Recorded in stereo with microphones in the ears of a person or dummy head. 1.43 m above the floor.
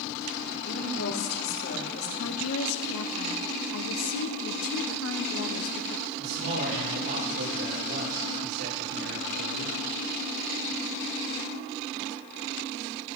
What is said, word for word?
Nicholas Teaspoon, Miss Honduras, Catherine, I received your two kind letters with the... Miss Moore, I will not go there at once, he said to me.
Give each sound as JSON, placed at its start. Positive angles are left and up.
{"t": 0.6, "sound": "a woman speaking", "side_deg": 80, "distance_m": 3.5}
{"t": 2.2, "sound": "a woman speaking", "side_deg": 75, "distance_m": 0.6}
{"t": 6.2, "sound": "a man speaking", "side_deg": -85, "distance_m": 7.5}